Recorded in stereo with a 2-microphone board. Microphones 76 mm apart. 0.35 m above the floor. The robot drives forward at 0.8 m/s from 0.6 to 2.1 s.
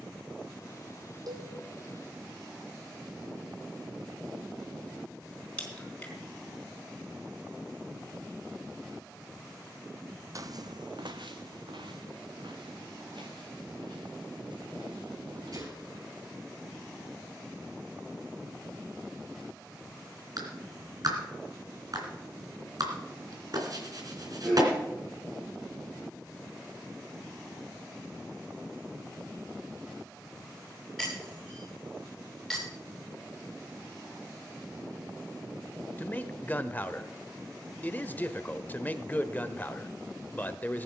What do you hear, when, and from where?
1.3 s a cowbell: 55° right (ahead or behind), 3 m; by 1.5 s 60° right (ahead or behind), 2.5 m
5.6 s a crack: 15° left (ahead or behind), 4 m
10.3 s footsteps: 45° right (ahead or behind), 0.6 m; by 15.6 s 85° right, 6 m
15.5 s a gunshot: 55° right (ahead or behind), 7.5 m
20.4 s a clap: 55° right (ahead or behind), 3 m
24.4 s throat clearing: 5° right (ahead or behind), 7 m
31.0 s breaking glass: centre (ahead or behind), 9 m
36.0 s a man speaking: 25° left (ahead or behind), 0.9 m